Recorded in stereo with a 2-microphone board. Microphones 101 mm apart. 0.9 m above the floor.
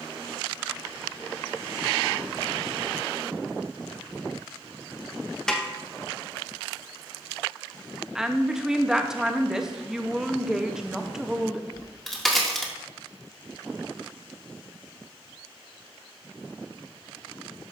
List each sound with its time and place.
5.5 s a snare drum: 5° left (ahead or behind), 0.9 m
8.2 s a woman speaking: 5° right (ahead or behind), 0.7 m
11.7 s a crack: 5° left (ahead or behind), 1.5 m